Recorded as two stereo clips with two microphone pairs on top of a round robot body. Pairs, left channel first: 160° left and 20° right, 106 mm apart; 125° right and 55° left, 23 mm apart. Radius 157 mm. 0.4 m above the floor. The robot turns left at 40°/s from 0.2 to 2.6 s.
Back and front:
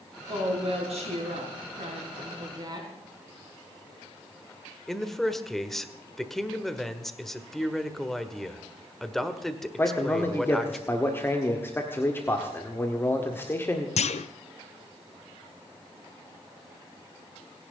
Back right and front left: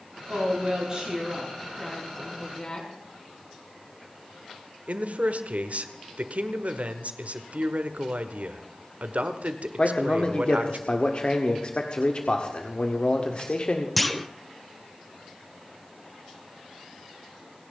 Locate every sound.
0.3 s a woman speaking: 20° left, 6 m; by 2.9 s 75° right, 6 m
4.9 s a man speaking: 70° left, 1.6 m
9.8 s a man speaking: 140° right, 1.9 m
14.0 s a clunk: 150° left, 0.8 m